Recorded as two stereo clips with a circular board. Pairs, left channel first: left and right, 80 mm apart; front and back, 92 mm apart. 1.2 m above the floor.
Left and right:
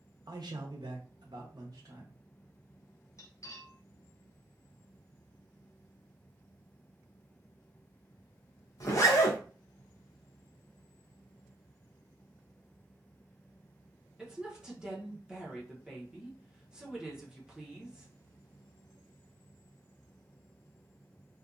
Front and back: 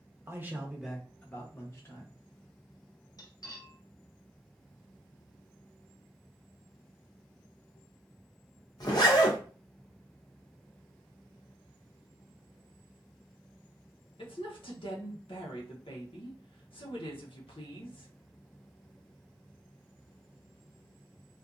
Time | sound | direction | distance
0.3 | a man speaking | 120° right | 0.8 m
3.2 | cutlery clinking | 45° left | 0.8 m
8.8 | a zipper | 40° left | 0.7 m
14.2 | a woman speaking | 10° right | 1.0 m